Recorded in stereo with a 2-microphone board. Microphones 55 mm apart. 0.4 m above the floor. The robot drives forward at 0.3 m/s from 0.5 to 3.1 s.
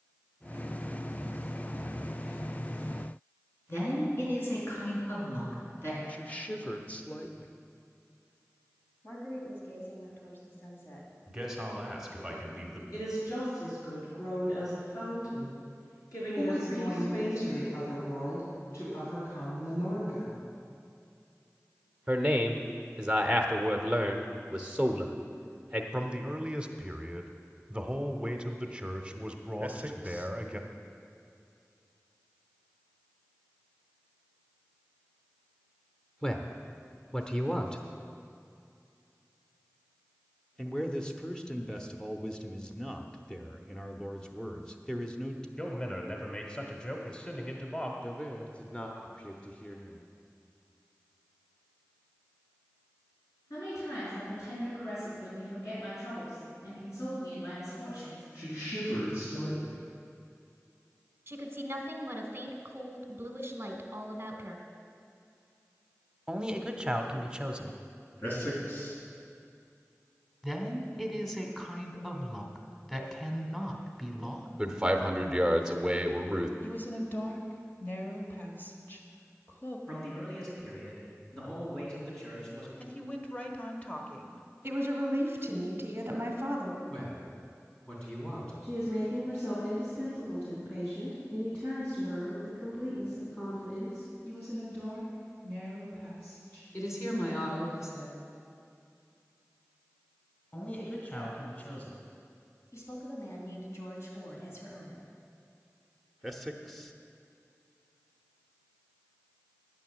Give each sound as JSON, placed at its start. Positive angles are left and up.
{"t": 3.7, "sound": "a woman speaking", "side_deg": 50, "distance_m": 4.0}
{"t": 6.1, "sound": "a woman speaking", "side_deg": 30, "distance_m": 0.9}
{"t": 9.0, "sound": "a woman speaking", "side_deg": 40, "distance_m": 3.0}
{"t": 11.3, "sound": "a man speaking", "side_deg": -10, "distance_m": 1.8}
{"t": 12.9, "sound": "a woman speaking", "side_deg": 80, "distance_m": 5.0}
{"t": 16.4, "sound": "a woman speaking", "side_deg": 70, "distance_m": 4.0}
{"t": 22.1, "sound": "a man speaking", "side_deg": -15, "distance_m": 0.8}
{"t": 25.9, "sound": "a man speaking", "side_deg": -15, "distance_m": 0.7}
{"t": 29.6, "sound": "a man speaking", "side_deg": -25, "distance_m": 0.9}
{"t": 36.2, "sound": "a man speaking", "side_deg": 20, "distance_m": 0.8}
{"t": 40.6, "sound": "a man speaking", "side_deg": 15, "distance_m": 0.8}
{"t": 45.6, "sound": "a man speaking", "side_deg": 20, "distance_m": 1.0}
{"t": 48.0, "sound": "a man speaking", "side_deg": 25, "distance_m": 0.9}
{"t": 53.5, "sound": "a woman speaking", "side_deg": 75, "distance_m": 5.0}
{"t": 58.3, "sound": "a woman speaking", "side_deg": 65, "distance_m": 5.0}
{"t": 61.3, "sound": "a woman speaking", "side_deg": -40, "distance_m": 1.5}
{"t": 66.3, "sound": "a man speaking", "side_deg": -15, "distance_m": 0.8}
{"t": 68.2, "sound": "a man speaking", "side_deg": 35, "distance_m": 3.5}
{"t": 70.4, "sound": "a woman speaking", "side_deg": 10, "distance_m": 1.2}
{"t": 74.6, "sound": "a man speaking", "side_deg": -10, "distance_m": 1.0}
{"t": 76.6, "sound": "a woman speaking", "side_deg": 40, "distance_m": 1.5}
{"t": 79.9, "sound": "a man speaking", "side_deg": 15, "distance_m": 4.0}
{"t": 82.8, "sound": "a woman speaking", "side_deg": 30, "distance_m": 1.3}
{"t": 84.6, "sound": "a woman speaking", "side_deg": -40, "distance_m": 1.9}
{"t": 86.9, "sound": "a man speaking", "side_deg": 15, "distance_m": 3.5}
{"t": 88.6, "sound": "a woman speaking", "side_deg": 25, "distance_m": 3.0}
{"t": 94.2, "sound": "a woman speaking", "side_deg": 25, "distance_m": 3.5}
{"t": 96.7, "sound": "a woman speaking", "side_deg": 65, "distance_m": 2.5}
{"t": 100.5, "sound": "a man speaking", "side_deg": 35, "distance_m": 1.9}
{"t": 102.7, "sound": "a woman speaking", "side_deg": 60, "distance_m": 3.0}
{"t": 106.2, "sound": "a man speaking", "side_deg": 5, "distance_m": 0.8}